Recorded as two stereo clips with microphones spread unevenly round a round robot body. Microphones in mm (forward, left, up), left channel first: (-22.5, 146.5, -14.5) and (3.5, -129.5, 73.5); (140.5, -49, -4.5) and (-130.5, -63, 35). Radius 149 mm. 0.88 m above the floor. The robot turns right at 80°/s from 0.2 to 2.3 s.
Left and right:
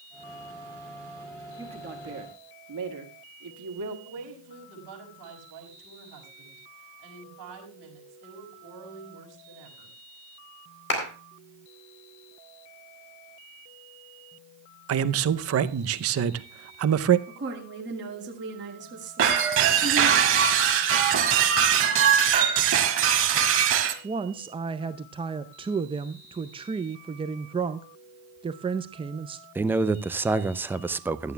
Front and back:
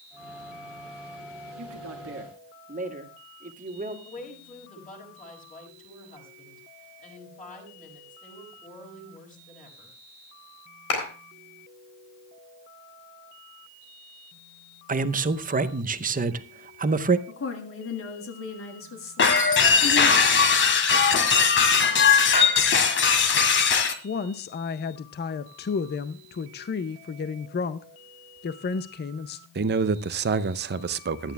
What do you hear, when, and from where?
1.6 s a man speaking: 175° right, 1.8 m; by 4.0 s 115° right, 1.8 m
4.0 s a woman speaking: 60° right, 5.5 m
10.9 s a clap: 45° left, 3.5 m
14.9 s a man speaking: 120° right, 0.7 m
17.3 s a woman speaking: 25° right, 1.7 m
19.2 s breaking glass: 45° right, 1.7 m
24.0 s a woman speaking: straight ahead, 0.5 m
29.6 s a man speaking: 165° left, 0.5 m